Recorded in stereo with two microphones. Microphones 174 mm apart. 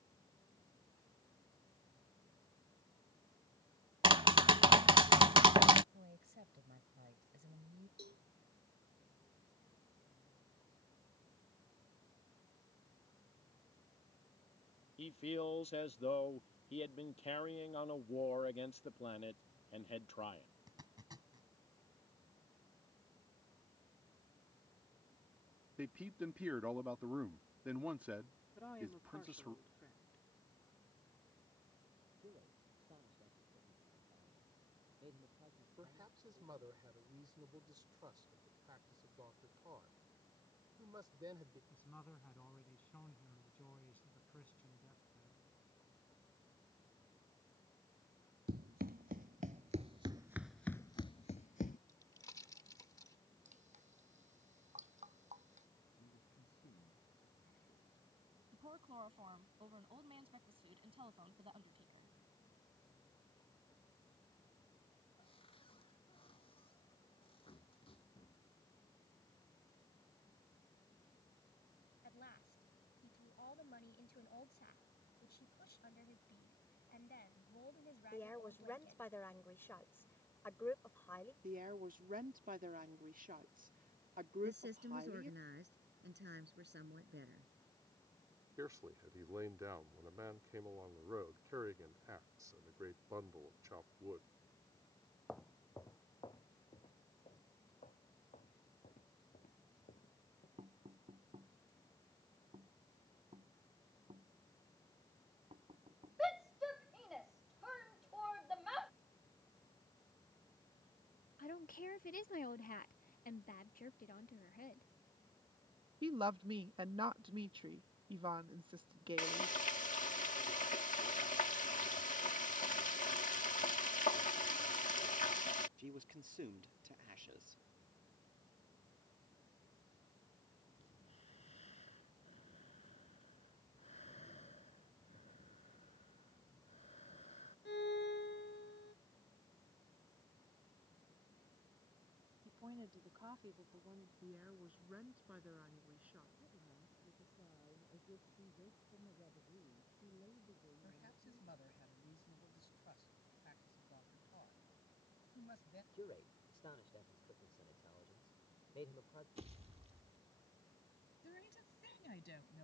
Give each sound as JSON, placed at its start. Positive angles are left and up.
{"t": 4.0, "sound": "tapping", "side_deg": -30}
{"t": 5.9, "sound": "a woman speaking", "side_deg": -70}
{"t": 8.0, "sound": "a cowbell", "side_deg": -65}
{"t": 15.0, "sound": "a man speaking", "side_deg": 35}
{"t": 20.7, "sound": "a zipper", "side_deg": -25}
{"t": 25.8, "sound": "a man speaking", "side_deg": -10}
{"t": 28.6, "sound": "a woman speaking", "side_deg": 10}
{"t": 32.2, "sound": "a man speaking", "side_deg": -30}
{"t": 35.8, "sound": "a man speaking", "side_deg": -25}
{"t": 41.7, "sound": "a man speaking", "side_deg": 10}
{"t": 48.5, "sound": "running footsteps", "side_deg": -65}
{"t": 51.9, "sound": "a pop", "side_deg": 20}
{"t": 53.5, "sound": "dripping", "side_deg": -45}
{"t": 55.9, "sound": "a man speaking", "side_deg": 80}
{"t": 58.5, "sound": "a woman speaking", "side_deg": -30}
{"t": 65.2, "sound": "a cupboard door", "side_deg": 30}
{"t": 72.0, "sound": "a woman speaking", "side_deg": 70}
{"t": 78.1, "sound": "a woman speaking", "side_deg": 10}
{"t": 81.4, "sound": "a woman speaking", "side_deg": -50}
{"t": 84.4, "sound": "a woman speaking", "side_deg": -85}
{"t": 88.6, "sound": "a man speaking", "side_deg": -20}
{"t": 95.3, "sound": "footsteps", "side_deg": 0}
{"t": 100.6, "sound": "knocking", "side_deg": -35}
{"t": 106.2, "sound": "a shout", "side_deg": 0}
{"t": 111.4, "sound": "a woman speaking", "side_deg": 55}
{"t": 116.0, "sound": "a woman speaking", "side_deg": -30}
{"t": 119.2, "sound": "frying", "side_deg": 45}
{"t": 125.8, "sound": "a man speaking", "side_deg": -50}
{"t": 130.8, "sound": "breathing", "side_deg": 40}
{"t": 137.7, "sound": "a violin", "side_deg": 85}
{"t": 142.4, "sound": "a woman speaking", "side_deg": -25}
{"t": 144.2, "sound": "a woman speaking", "side_deg": -10}
{"t": 146.4, "sound": "a woman speaking", "side_deg": 15}
{"t": 150.8, "sound": "a man speaking", "side_deg": 65}
{"t": 155.9, "sound": "a man speaking", "side_deg": 30}
{"t": 159.4, "sound": "a pop", "side_deg": -35}
{"t": 161.2, "sound": "a woman speaking", "side_deg": 75}